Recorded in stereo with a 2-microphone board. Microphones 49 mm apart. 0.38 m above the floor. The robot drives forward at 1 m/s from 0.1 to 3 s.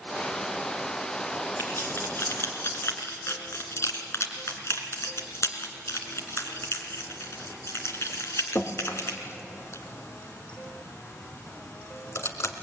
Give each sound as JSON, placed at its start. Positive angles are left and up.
{"t": 1.6, "sound": "keys jangling", "side_deg": 50, "distance_m": 3.5}
{"t": 8.6, "sound": "dripping", "side_deg": 80, "distance_m": 1.8}